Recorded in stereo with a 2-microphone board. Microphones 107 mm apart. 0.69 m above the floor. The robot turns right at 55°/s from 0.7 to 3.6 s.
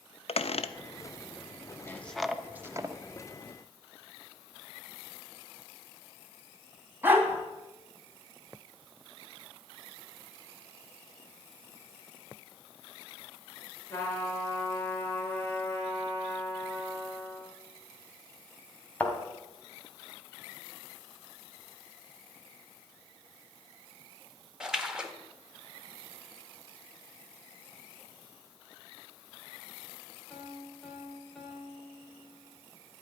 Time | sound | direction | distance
0.3 | a squeak | 65° left (ahead or behind) | 0.8 m
7.0 | a dog barking | 20° right (ahead or behind) | 2.5 m
13.9 | a trumpet | 20° left (ahead or behind) | 5.5 m
19.0 | a thud | 15° left (ahead or behind) | 2.5 m
24.6 | a splash | 10° right (ahead or behind) | 1.4 m
30.3 | a piano | centre (ahead or behind) | 2.5 m